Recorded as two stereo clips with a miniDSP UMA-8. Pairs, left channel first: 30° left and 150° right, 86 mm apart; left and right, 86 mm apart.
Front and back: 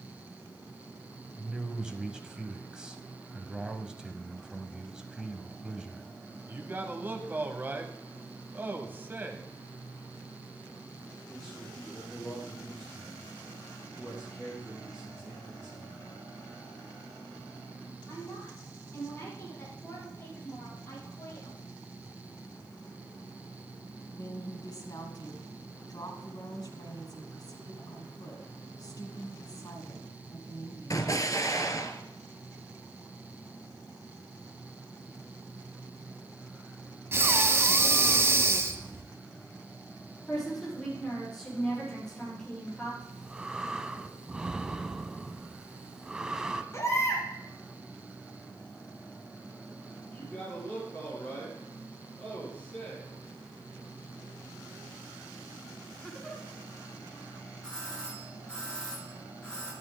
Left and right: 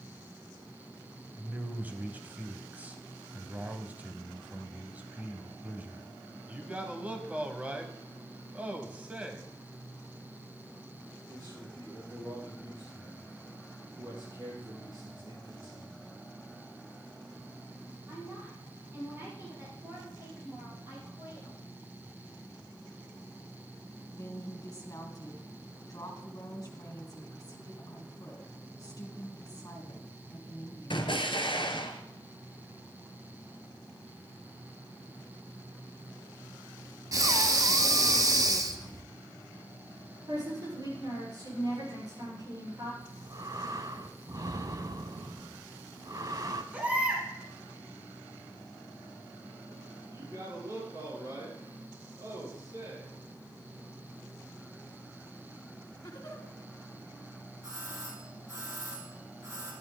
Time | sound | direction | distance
1.4 | a man speaking | 85° right | 0.9 m
6.5 | a man speaking | 135° right | 1.0 m
11.3 | a man speaking | 50° right | 7 m
18.1 | a woman speaking | 30° right | 5 m
24.1 | a woman speaking | 55° left | 2.5 m
30.9 | an explosion | 80° left | 0.8 m
37.1 | breathing | 100° right | 0.8 m
40.3 | a woman speaking | 55° right | 7 m
43.0 | breathing | 70° right | 0.6 m
46.7 | a baby crying | 20° right | 1.8 m
50.1 | a man speaking | 40° right | 5.5 m
56.0 | a giggle | 110° left | 2 m
57.6 | a doorbell | 50° right | 4 m